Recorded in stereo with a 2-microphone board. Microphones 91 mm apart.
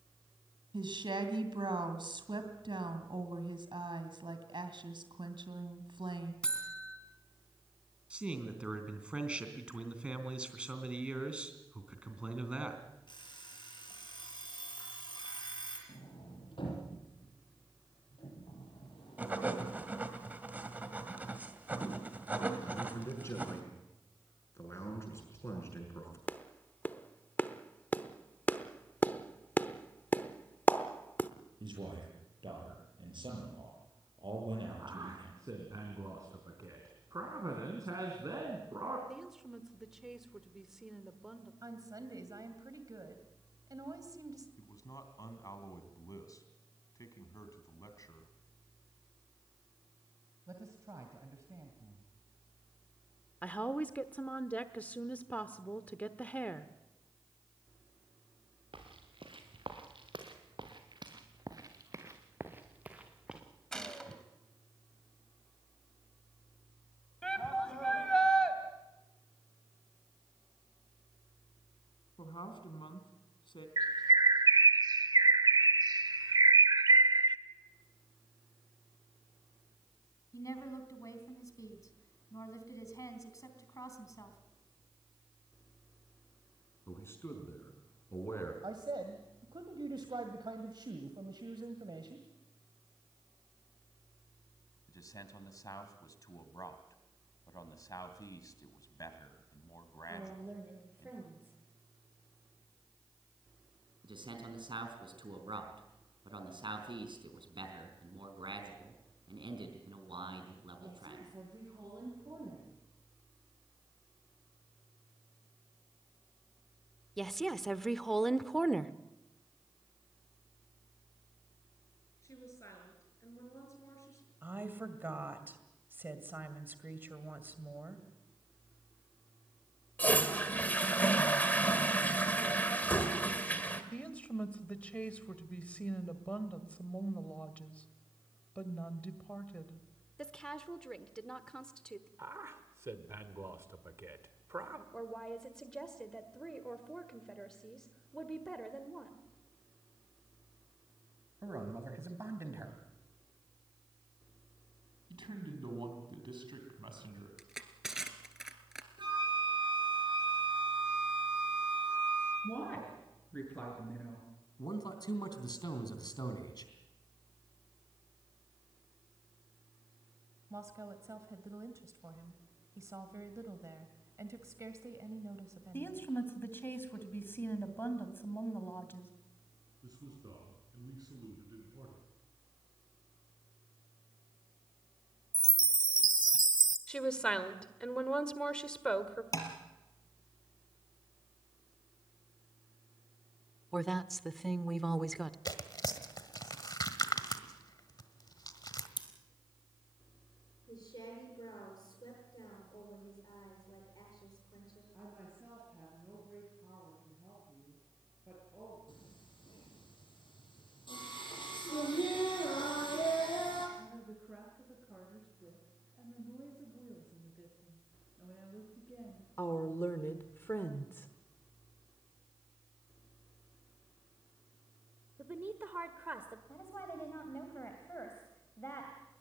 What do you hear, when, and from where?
0.7 s a woman speaking: 70° right (ahead or behind), 2.5 m
6.4 s a buzzer: 10° left (ahead or behind), 3 m
8.1 s a man speaking: 15° right (ahead or behind), 3 m
13.1 s an alarm clock: 65° left (ahead or behind), 6 m
15.9 s a sliding door: 75° left (ahead or behind), 7 m
19.2 s writing: 20° right (ahead or behind), 1.9 m
22.6 s a man speaking: 35° left (ahead or behind), 6 m
26.3 s a clap: 20° left (ahead or behind), 0.9 m
31.6 s a man speaking: 65° right (ahead or behind), 8 m
34.8 s a man speaking: 45° right (ahead or behind), 3.5 m
39.1 s a woman speaking: 5° right (ahead or behind), 1.3 m
41.6 s a woman speaking: 45° right (ahead or behind), 3 m
44.6 s a man speaking: 45° left (ahead or behind), 3 m
50.5 s a man speaking: 40° right (ahead or behind), 2.5 m
53.4 s a woman speaking: 20° left (ahead or behind), 0.8 m
58.7 s footsteps: 85° right, 4.5 m; by 63.4 s 10° right (ahead or behind), 3.5 m
63.7 s a gunshot: 5° left (ahead or behind), 2.5 m
67.2 s a shout: 10° left (ahead or behind), 3 m
72.2 s a woman speaking: 75° left (ahead or behind), 3 m
73.8 s a bird: 55° right (ahead or behind), 0.6 m
80.3 s a woman speaking: 40° left (ahead or behind), 3 m
86.9 s a man speaking: 30° left (ahead or behind), 5 m
88.6 s a man speaking: 65° right (ahead or behind), 1.8 m
94.9 s a man speaking: 45° left (ahead or behind), 2.5 m
100.1 s a woman speaking: 20° right (ahead or behind), 7.5 m
104.0 s a man speaking: 70° right (ahead or behind), 4 m
110.8 s a woman speaking: 45° right (ahead or behind), 9 m
117.2 s a woman speaking: 5° left (ahead or behind), 0.8 m
122.2 s a woman speaking: 35° left (ahead or behind), 6.5 m
124.4 s a woman speaking: 25° right (ahead or behind), 2 m
130.0 s a toilet flushing: 20° left (ahead or behind), 1.9 m
133.9 s a woman speaking: 15° left (ahead or behind), 1.9 m
140.2 s a woman speaking: 10° left (ahead or behind), 1.2 m
142.2 s a man speaking: 35° right (ahead or behind), 1.5 m
144.9 s a woman speaking: 10° left (ahead or behind), 1.4 m
151.4 s a man speaking: 30° right (ahead or behind), 3.5 m
155.1 s a man speaking: 70° right (ahead or behind), 4 m
157.4 s crushing: 5° right (ahead or behind), 1.8 m
159.0 s a flute: 65° right (ahead or behind), 9 m
162.4 s a woman speaking: 20° left (ahead or behind), 5.5 m
164.6 s a man speaking: 55° left (ahead or behind), 3.5 m
170.5 s a woman speaking: 35° right (ahead or behind), 1.7 m
175.7 s a woman speaking: 25° left (ahead or behind), 2.5 m
179.8 s a man speaking: 50° right (ahead or behind), 5.5 m
185.3 s a chime: 55° right (ahead or behind), 1.3 m
186.9 s a woman speaking: 10° left (ahead or behind), 1.5 m
189.3 s tapping: 40° left (ahead or behind), 3 m
193.7 s a woman speaking: centre (ahead or behind), 0.8 m
195.4 s tearing paper: 50° left (ahead or behind), 1.6 m
199.0 s scissors: 60° left (ahead or behind), 3 m
200.7 s a woman speaking: 50° left (ahead or behind), 7.5 m
204.9 s a woman speaking: 20° right (ahead or behind), 6.5 m
208.9 s singing: 70° left (ahead or behind), 8.5 m
213.8 s a woman speaking: 10° right (ahead or behind), 5.5 m
219.4 s a woman speaking: 25° left (ahead or behind), 1.3 m
225.2 s a woman speaking: 20° right (ahead or behind), 1.2 m
226.5 s a woman speaking: 30° left (ahead or behind), 2.5 m